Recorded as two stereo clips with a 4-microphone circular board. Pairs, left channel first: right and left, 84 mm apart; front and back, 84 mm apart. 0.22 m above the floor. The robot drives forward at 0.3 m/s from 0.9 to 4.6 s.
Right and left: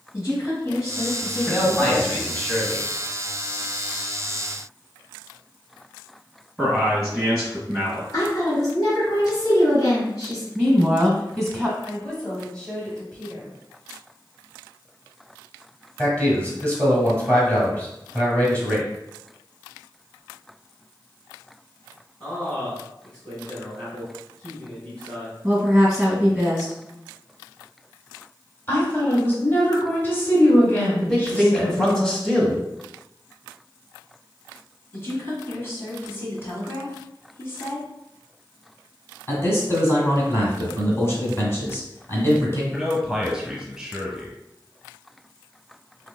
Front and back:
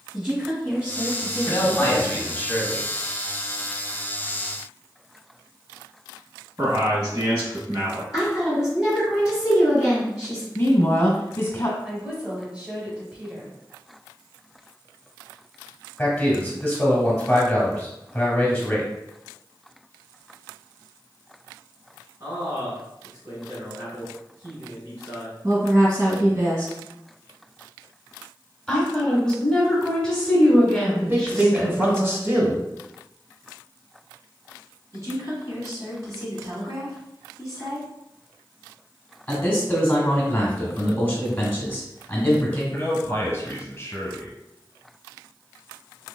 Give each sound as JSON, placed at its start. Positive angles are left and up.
{"t": 0.1, "sound": "a woman speaking", "azimuth_deg": -100, "distance_m": 1.5}
{"t": 1.5, "sound": "a man speaking", "azimuth_deg": -35, "distance_m": 1.6}
{"t": 6.6, "sound": "a man speaking", "azimuth_deg": 170, "distance_m": 1.7}
{"t": 8.1, "sound": "a woman speaking", "azimuth_deg": -100, "distance_m": 1.3}
{"t": 10.6, "sound": "a woman speaking", "azimuth_deg": -5, "distance_m": 1.3}
{"t": 11.8, "sound": "a woman speaking", "azimuth_deg": -155, "distance_m": 1.4}
{"t": 16.0, "sound": "a man speaking", "azimuth_deg": -55, "distance_m": 1.6}
{"t": 22.2, "sound": "a man speaking", "azimuth_deg": -165, "distance_m": 1.9}
{"t": 25.4, "sound": "a woman speaking", "azimuth_deg": 160, "distance_m": 2.0}
{"t": 28.7, "sound": "a woman speaking", "azimuth_deg": -70, "distance_m": 1.2}
{"t": 31.0, "sound": "a man speaking", "azimuth_deg": -165, "distance_m": 1.0}
{"t": 34.9, "sound": "a woman speaking", "azimuth_deg": -140, "distance_m": 1.8}
{"t": 39.3, "sound": "a man speaking", "azimuth_deg": -65, "distance_m": 1.5}
{"t": 42.7, "sound": "a man speaking", "azimuth_deg": 15, "distance_m": 1.6}